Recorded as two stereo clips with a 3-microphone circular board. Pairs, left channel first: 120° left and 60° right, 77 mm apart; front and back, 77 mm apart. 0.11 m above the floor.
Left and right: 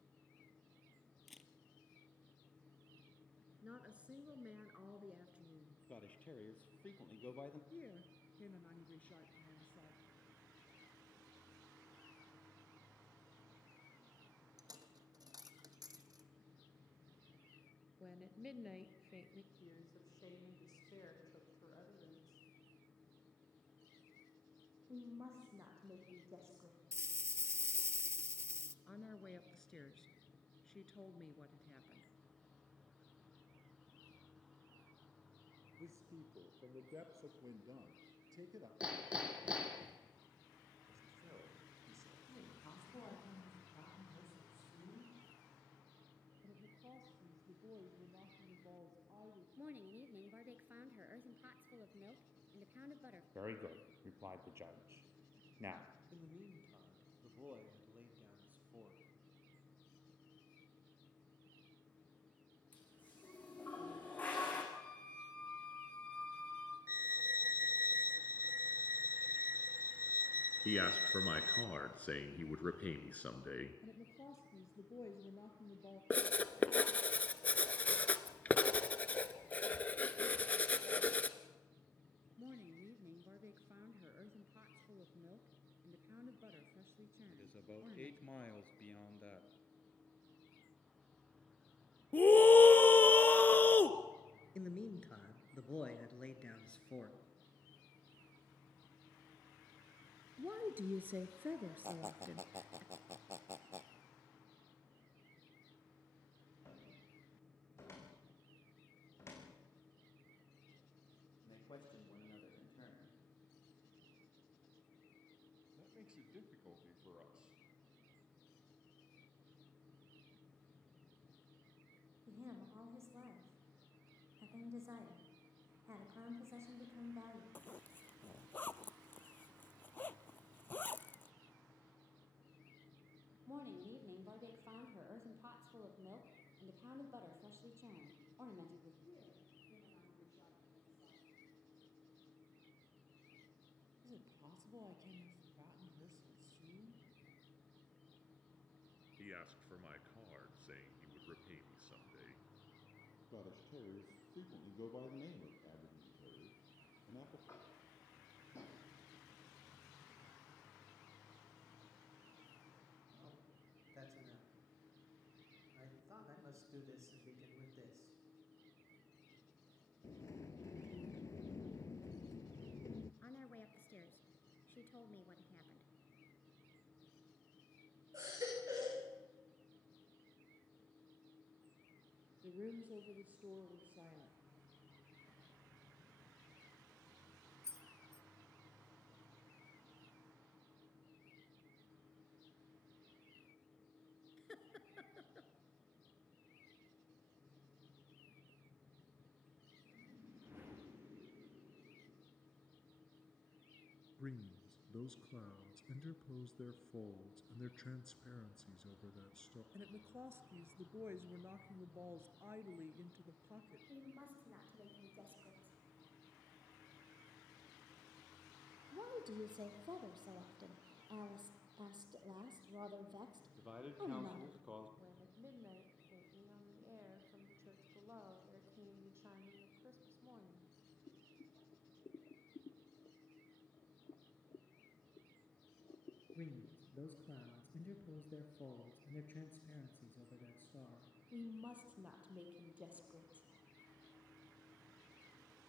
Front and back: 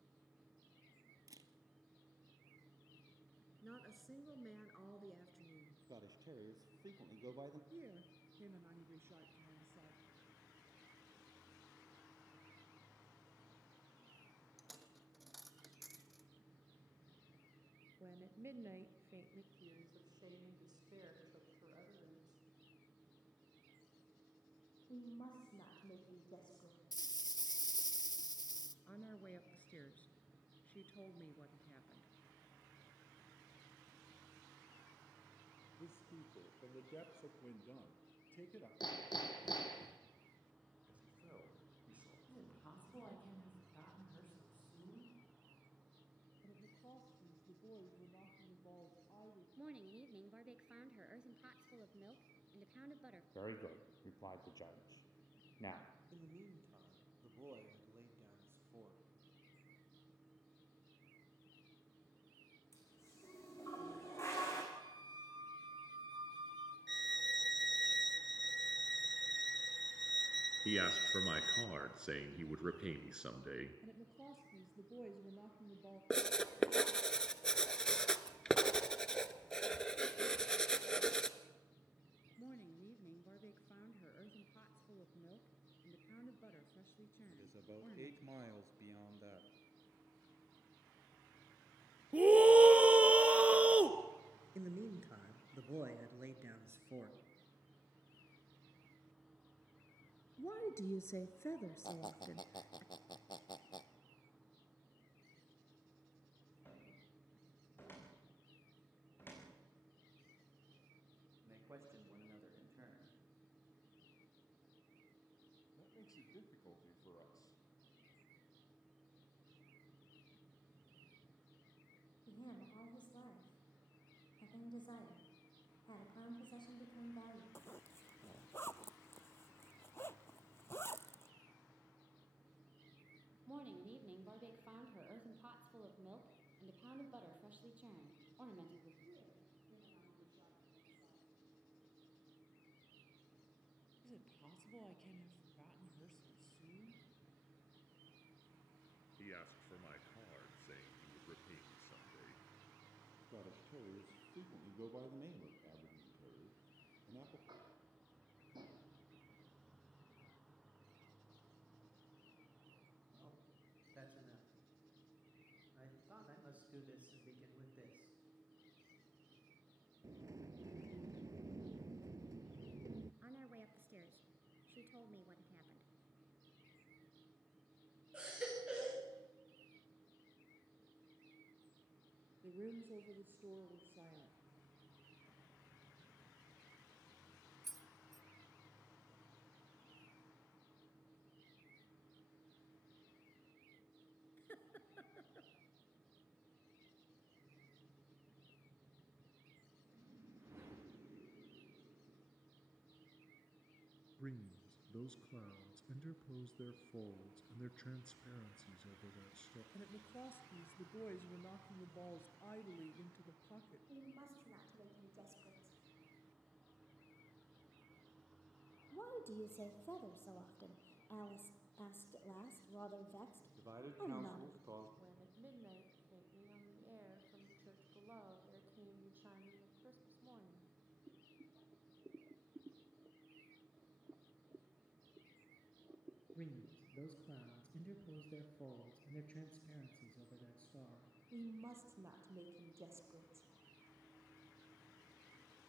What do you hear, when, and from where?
1.3 s a camera shutter: 150° right, 1.2 m
3.6 s a woman speaking: 90° right, 1.3 m
5.9 s a man speaking: 175° right, 1.9 m
7.7 s a woman speaking: 175° left, 1.3 m
14.6 s a dropped coin: 90° right, 1.4 m
18.0 s a woman speaking: 145° right, 1.8 m
19.5 s a woman speaking: 150° left, 6 m
24.9 s a woman speaking: 10° right, 4.5 m
26.9 s a rattle: 15° right, 0.7 m
28.9 s a woman speaking: 45° left, 1.1 m
35.8 s a man speaking: 45° right, 1.6 m
37.4 s a man speaking: 65° right, 2 m
38.8 s hammering: 15° left, 3.5 m
40.9 s a man speaking: 110° right, 5.5 m
42.3 s a woman speaking: 70° left, 9.5 m
46.4 s a woman speaking: 30° right, 2.5 m
49.6 s a woman speaking: 110° right, 1.4 m
53.4 s a man speaking: 15° right, 2 m
56.1 s a man speaking: 125° right, 3.5 m
62.7 s a toilet flushing: 50° left, 6 m
64.7 s a flute: 165° right, 6 m
66.9 s a violin: 85° right, 1.4 m
70.7 s a man speaking: 125° left, 1.4 m
73.8 s a woman speaking: 95° left, 1.8 m
76.1 s writing: 70° left, 1.2 m
82.4 s a woman speaking: 35° right, 1.3 m
87.3 s a man speaking: straight behind, 1.5 m
92.1 s a scream: 135° left, 1.1 m
94.5 s a man speaking: 175° right, 2 m
100.4 s a woman speaking: 15° right, 1.3 m
101.8 s a squeak: 5° right, 0.9 m
106.7 s a cupboard door: 65° left, 8 m
111.4 s a man speaking: 125° left, 7.5 m
115.8 s a man speaking: 15° left, 2.5 m
122.3 s a woman speaking: 10° right, 6 m
127.5 s a zipper: 55° left, 0.6 m
133.5 s a woman speaking: 110° right, 4 m
139.0 s a woman speaking: 160° left, 8.5 m
144.0 s a woman speaking: 85° right, 2.5 m
149.2 s a man speaking: 5° right, 1.4 m
153.3 s a man speaking: 130° left, 2.0 m
157.5 s tapping: 170° left, 6.5 m
163.1 s a man speaking: 110° right, 6 m
170.0 s a sliding door: 150° left, 0.6 m
173.2 s a woman speaking: 150° left, 1.4 m
178.1 s a baby crying: 100° right, 10 m
182.4 s a woman speaking: 125° right, 1.7 m
187.6 s keys jangling: 85° right, 1.0 m
194.4 s laughter: 40° left, 1.2 m
199.8 s a whoosh: 120° right, 8 m
204.2 s a man speaking: 55° left, 1.1 m
209.7 s a woman speaking: 40° right, 1.3 m
213.9 s a woman speaking: 125° right, 6 m
218.9 s a woman speaking: 60° right, 3 m
223.6 s a man speaking: 135° right, 3 m
225.0 s a woman speaking: 115° right, 3.5 m
231.1 s boiling: 110° left, 1.3 m
236.3 s a man speaking: 65° left, 2.5 m
241.3 s a woman speaking: 130° right, 3.5 m